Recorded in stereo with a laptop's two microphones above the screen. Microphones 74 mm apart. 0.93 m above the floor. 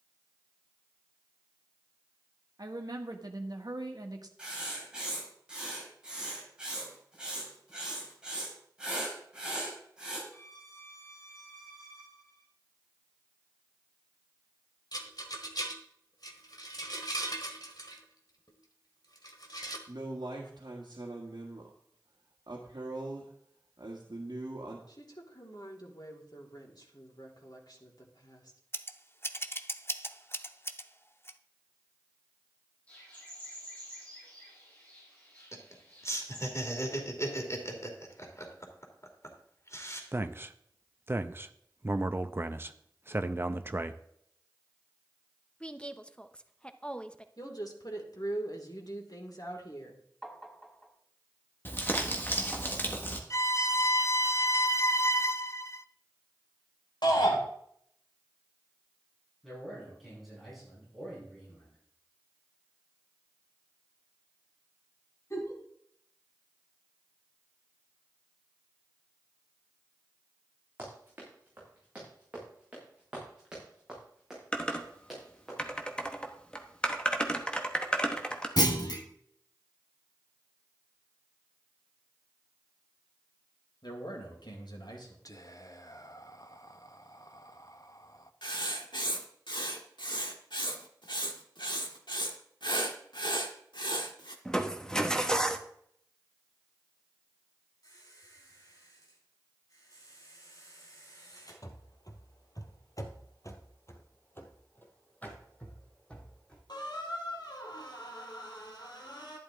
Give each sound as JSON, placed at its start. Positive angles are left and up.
{"t": 2.6, "sound": "a woman speaking", "side_deg": -55, "distance_m": 1.5}
{"t": 4.4, "sound": "writing", "side_deg": -10, "distance_m": 4.5}
{"t": 10.3, "sound": "a violin", "side_deg": 0, "distance_m": 7.5}
{"t": 14.9, "sound": "a rattle", "side_deg": 60, "distance_m": 1.4}
{"t": 19.9, "sound": "a man speaking", "side_deg": -70, "distance_m": 1.6}
{"t": 24.9, "sound": "a woman speaking", "side_deg": 65, "distance_m": 3.0}
{"t": 28.7, "sound": "scissors", "side_deg": 30, "distance_m": 0.5}
{"t": 32.9, "sound": "a bird", "side_deg": 15, "distance_m": 7.0}
{"t": 35.5, "sound": "laughter", "side_deg": 40, "distance_m": 2.5}
{"t": 40.1, "sound": "a man speaking", "side_deg": -30, "distance_m": 0.6}
{"t": 45.6, "sound": "a woman speaking", "side_deg": 15, "distance_m": 0.9}
{"t": 47.4, "sound": "a woman speaking", "side_deg": 60, "distance_m": 2.5}
{"t": 50.2, "sound": "tapping", "side_deg": 5, "distance_m": 3.0}
{"t": 51.6, "sound": "crumpling", "side_deg": 25, "distance_m": 1.5}
{"t": 53.3, "sound": "a violin", "side_deg": 40, "distance_m": 0.6}
{"t": 57.0, "sound": "a shout", "side_deg": 85, "distance_m": 4.0}
{"t": 59.4, "sound": "a man speaking", "side_deg": 0, "distance_m": 8.0}
{"t": 65.3, "sound": "a giggle", "side_deg": 40, "distance_m": 3.5}
{"t": 70.8, "sound": "running footsteps", "side_deg": -30, "distance_m": 5.0}
{"t": 74.5, "sound": "typing on a keyboard", "side_deg": 15, "distance_m": 1.0}
{"t": 78.6, "sound": "a clunk", "side_deg": 65, "distance_m": 1.5}
{"t": 83.8, "sound": "a man speaking", "side_deg": 80, "distance_m": 3.5}
{"t": 85.2, "sound": "whispering", "side_deg": 50, "distance_m": 0.8}
{"t": 88.4, "sound": "writing", "side_deg": 85, "distance_m": 1.4}
{"t": 94.5, "sound": "crushing", "side_deg": 10, "distance_m": 1.2}
{"t": 97.8, "sound": "a squeak", "side_deg": 50, "distance_m": 3.5}
{"t": 101.6, "sound": "running footsteps", "side_deg": 50, "distance_m": 1.5}
{"t": 106.7, "sound": "a squeak", "side_deg": 70, "distance_m": 2.5}